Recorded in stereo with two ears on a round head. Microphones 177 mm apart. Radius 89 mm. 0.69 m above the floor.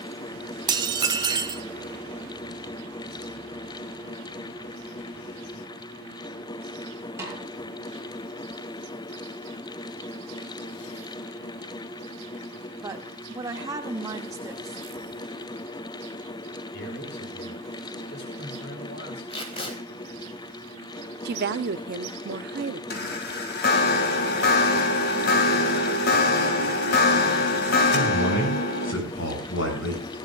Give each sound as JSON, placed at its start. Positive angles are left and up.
{"t": 0.7, "sound": "dishes clattering", "side_deg": -20, "distance_m": 0.8}
{"t": 7.2, "sound": "a snare drum", "side_deg": -15, "distance_m": 7.5}
{"t": 12.8, "sound": "a woman speaking", "side_deg": -20, "distance_m": 2.0}
{"t": 16.7, "sound": "a man speaking", "side_deg": 55, "distance_m": 4.0}
{"t": 19.3, "sound": "tape being pulled", "side_deg": 30, "distance_m": 3.5}
{"t": 21.2, "sound": "a woman speaking", "side_deg": -55, "distance_m": 0.8}
{"t": 22.9, "sound": "a chime", "side_deg": 55, "distance_m": 2.5}
{"t": 27.9, "sound": "a man speaking", "side_deg": 75, "distance_m": 7.0}